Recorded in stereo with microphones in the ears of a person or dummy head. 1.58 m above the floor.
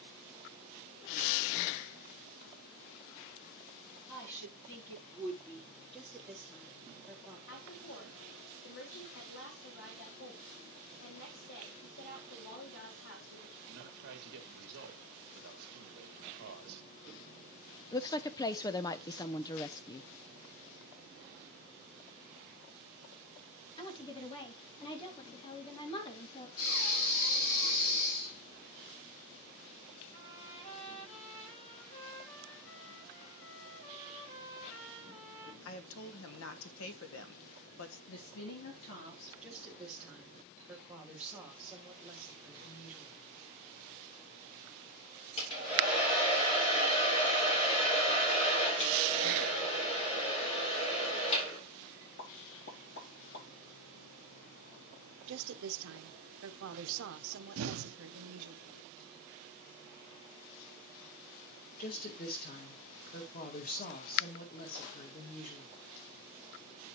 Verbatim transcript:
I should think it would be, just at this time. After court, the merchant at last arrived at home, and next day he set out for Wali Dad's house. Not trying to get the result without stimulating the cause. Looks like a place where there might be someone to rescue. I want to give it away, and I don't want to tell even my mother until... I have told him not to pay for them, but the spinning of tops just at this time, her father saw somewhat less of her than usual. Just at this time, her father saw somewhat less of her than usual. Just at this time, her father saw somewhat less of her than usual.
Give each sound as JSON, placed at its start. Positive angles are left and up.
{"t": 4.1, "sound": "a woman speaking", "side_deg": 15, "distance_m": 4.0}
{"t": 5.9, "sound": "a woman speaking", "side_deg": 0, "distance_m": 3.5}
{"t": 7.5, "sound": "a woman speaking", "side_deg": 85, "distance_m": 3.0}
{"t": 13.7, "sound": "a man speaking", "side_deg": -60, "distance_m": 2.5}
{"t": 17.9, "sound": "a woman speaking", "side_deg": 20, "distance_m": 0.6}
{"t": 23.8, "sound": "a woman speaking", "side_deg": 25, "distance_m": 2.0}
{"t": 26.6, "sound": "breathing", "side_deg": 75, "distance_m": 4.0}
{"t": 30.1, "sound": "a trumpet", "side_deg": 30, "distance_m": 7.0}
{"t": 35.6, "sound": "a woman speaking", "side_deg": 75, "distance_m": 1.2}
{"t": 38.1, "sound": "a woman speaking", "side_deg": 65, "distance_m": 3.5}
{"t": 39.4, "sound": "a woman speaking", "side_deg": -5, "distance_m": 3.5}
{"t": 45.4, "sound": "a hair dryer", "side_deg": 40, "distance_m": 4.0}
{"t": 52.2, "sound": "a pop", "side_deg": 70, "distance_m": 2.0}
{"t": 55.3, "sound": "a woman speaking", "side_deg": -75, "distance_m": 0.9}
{"t": 57.6, "sound": "an explosion", "side_deg": -85, "distance_m": 0.9}
{"t": 61.8, "sound": "a woman speaking", "side_deg": 45, "distance_m": 2.0}